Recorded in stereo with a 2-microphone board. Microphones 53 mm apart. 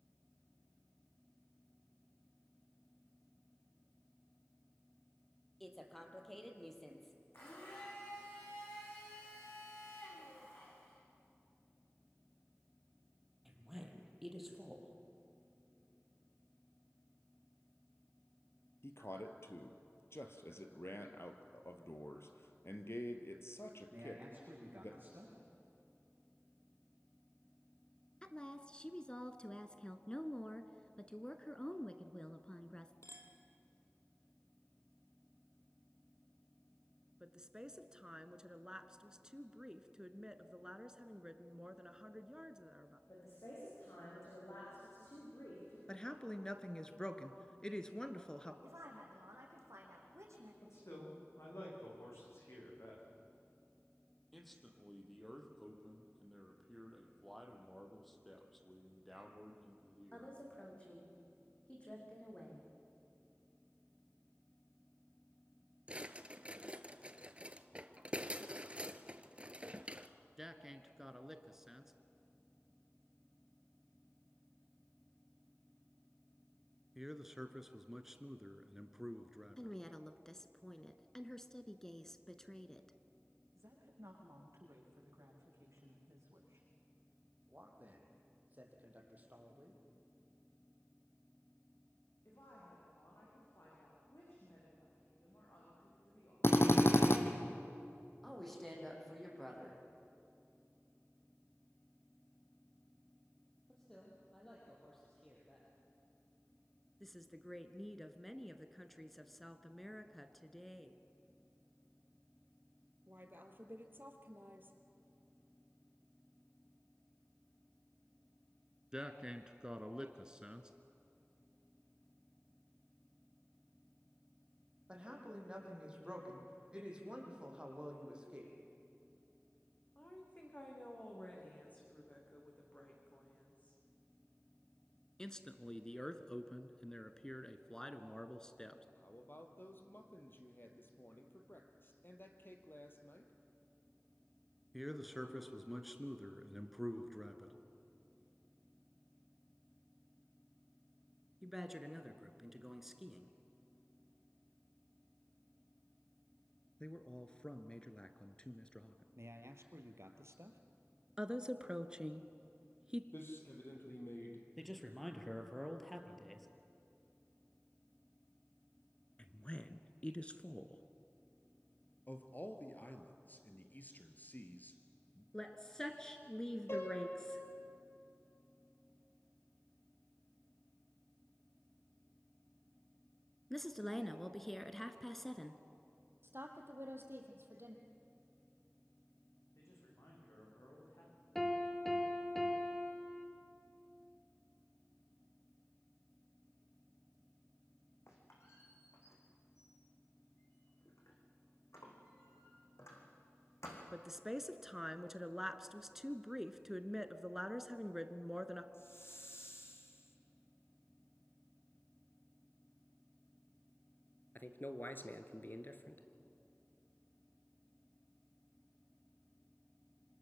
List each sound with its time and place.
5.6 s a woman speaking: 5° left (ahead or behind), 3.5 m
7.3 s a blender: 50° left (ahead or behind), 8.5 m
13.4 s a woman speaking: 5° right (ahead or behind), 4.5 m
18.8 s a man speaking: 60° left (ahead or behind), 2.5 m
23.9 s a man speaking: 40° right (ahead or behind), 7.5 m
28.2 s a woman speaking: 20° left (ahead or behind), 1.3 m
33.0 s a clink: 65° left (ahead or behind), 2.5 m
37.2 s a woman speaking: 15° right (ahead or behind), 1.3 m
43.1 s a woman speaking: 70° left (ahead or behind), 8.5 m
45.9 s a woman speaking: 15° left (ahead or behind), 1.6 m
48.6 s a woman speaking: 70° right (ahead or behind), 5.5 m
50.6 s a man speaking: 65° left (ahead or behind), 10 m
54.3 s a man speaking: centre (ahead or behind), 3.5 m
60.1 s a woman speaking: 20° left (ahead or behind), 7 m
65.9 s a drawer: 25° right (ahead or behind), 1.0 m
70.4 s a man speaking: 5° right (ahead or behind), 1.5 m
77.0 s a man speaking: 5° right (ahead or behind), 1.4 m
79.6 s a woman speaking: 10° left (ahead or behind), 1.1 m
83.5 s a woman speaking: 75° right (ahead or behind), 7 m
87.5 s a man speaking: 35° right (ahead or behind), 4.5 m
92.2 s a woman speaking: 55° left (ahead or behind), 6.5 m
96.4 s a drill: 55° left (ahead or behind), 2.0 m
98.2 s a woman speaking: 5° left (ahead or behind), 6 m
103.7 s a man speaking: 10° left (ahead or behind), 4.5 m
107.0 s a woman speaking: centre (ahead or behind), 1.4 m
113.1 s a woman speaking: 40° right (ahead or behind), 3 m
118.9 s a man speaking: 15° right (ahead or behind), 1.1 m
124.9 s a woman speaking: 20° right (ahead or behind), 5 m
129.9 s a woman speaking: 30° left (ahead or behind), 6.5 m
135.2 s a man speaking: 15° left (ahead or behind), 1.3 m
138.9 s a man speaking: 45° left (ahead or behind), 2.5 m
144.7 s a man speaking: centre (ahead or behind), 1.9 m
151.4 s a man speaking: 5° right (ahead or behind), 1.7 m
156.8 s a man speaking: 20° left (ahead or behind), 1.5 m
159.2 s a man speaking: 65° right (ahead or behind), 2.5 m
161.2 s a woman speaking: 20° right (ahead or behind), 1.3 m
163.1 s a man speaking: 50° left (ahead or behind), 4 m
164.6 s a man speaking: centre (ahead or behind), 2.5 m
169.2 s a woman speaking: 25° left (ahead or behind), 1.1 m
172.1 s a man speaking: 35° left (ahead or behind), 2 m
175.3 s a woman speaking: 15° left (ahead or behind), 1.5 m
176.7 s a piano: 50° left (ahead or behind), 2 m
183.5 s a woman speaking: 5° left (ahead or behind), 1.4 m
186.2 s a woman speaking: 50° right (ahead or behind), 3.5 m
189.6 s a man speaking: 75° left (ahead or behind), 9.5 m
191.3 s a piano: 5° left (ahead or behind), 2.5 m
198.1 s a squeak: 65° left (ahead or behind), 5 m
203.9 s a woman speaking: 5° right (ahead or behind), 1.1 m
208.7 s a hiss: 55° left (ahead or behind), 2.5 m
214.3 s a man speaking: 40° left (ahead or behind), 1.6 m